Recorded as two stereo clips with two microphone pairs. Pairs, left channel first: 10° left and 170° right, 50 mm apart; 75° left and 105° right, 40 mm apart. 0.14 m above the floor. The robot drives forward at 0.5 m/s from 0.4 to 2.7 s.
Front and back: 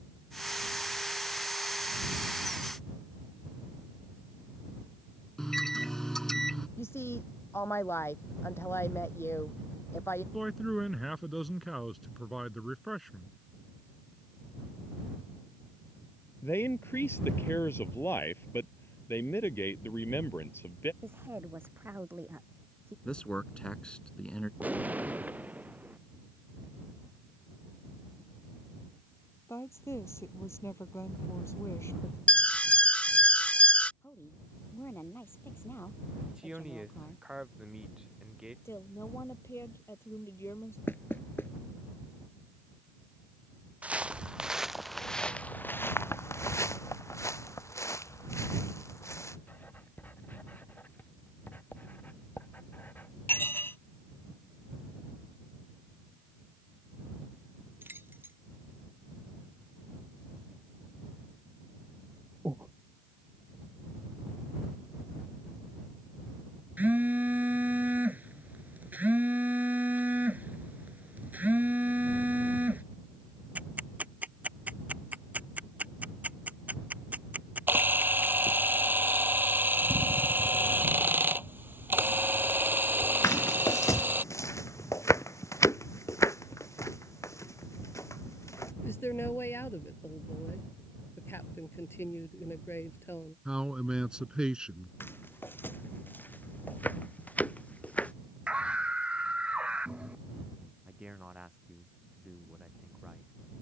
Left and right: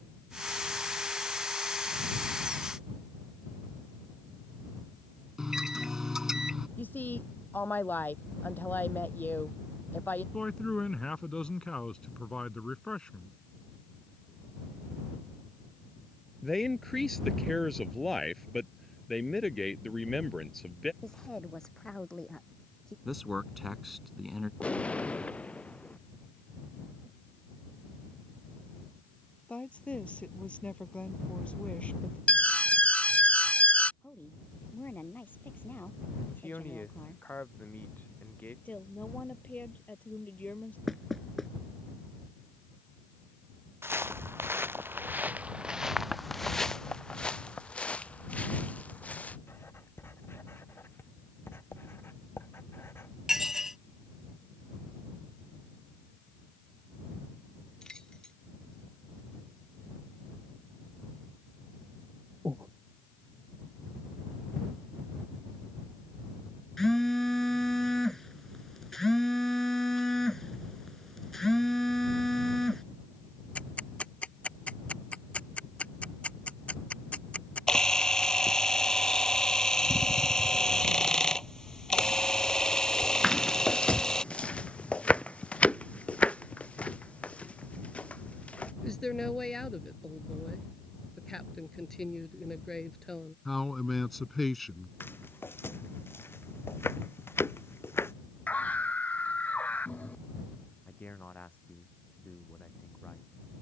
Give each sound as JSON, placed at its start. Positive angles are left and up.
{"t": 5.4, "sound": "a microwave", "azimuth_deg": -55}
{"t": 6.8, "sound": "a woman speaking", "azimuth_deg": 40}
{"t": 10.3, "sound": "a man speaking", "azimuth_deg": 100}
{"t": 16.4, "sound": "a man speaking", "azimuth_deg": -10}
{"t": 21.0, "sound": "a woman speaking", "azimuth_deg": 150}
{"t": 23.1, "sound": "a man speaking", "azimuth_deg": -15}
{"t": 24.6, "sound": "an explosion", "azimuth_deg": 130}
{"t": 29.5, "sound": "a woman speaking", "azimuth_deg": 20}
{"t": 32.3, "sound": "an alarm", "azimuth_deg": 55}
{"t": 34.0, "sound": "a woman speaking", "azimuth_deg": 40}
{"t": 36.3, "sound": "a man speaking", "azimuth_deg": 115}
{"t": 38.6, "sound": "a woman speaking", "azimuth_deg": 30}
{"t": 40.9, "sound": "knocking", "azimuth_deg": -10}
{"t": 43.8, "sound": "footsteps", "azimuth_deg": -110}
{"t": 49.5, "sound": "writing", "azimuth_deg": 60}
{"t": 53.3, "sound": "dishes clattering", "azimuth_deg": -25}
{"t": 57.8, "sound": "keys jangling", "azimuth_deg": 145}
{"t": 62.5, "sound": "breathing", "azimuth_deg": -135}
{"t": 66.8, "sound": "a phone buzzing", "azimuth_deg": 150}
{"t": 73.5, "sound": "ticking", "azimuth_deg": 130}
{"t": 77.7, "sound": "a camera shutter", "azimuth_deg": 145}
{"t": 83.2, "sound": "footsteps", "azimuth_deg": 0}
{"t": 88.8, "sound": "a woman speaking", "azimuth_deg": 0}
{"t": 93.5, "sound": "a man speaking", "azimuth_deg": 155}
{"t": 95.0, "sound": "footsteps", "azimuth_deg": 50}
{"t": 98.5, "sound": "a scream", "azimuth_deg": 120}
{"t": 100.8, "sound": "a man speaking", "azimuth_deg": 115}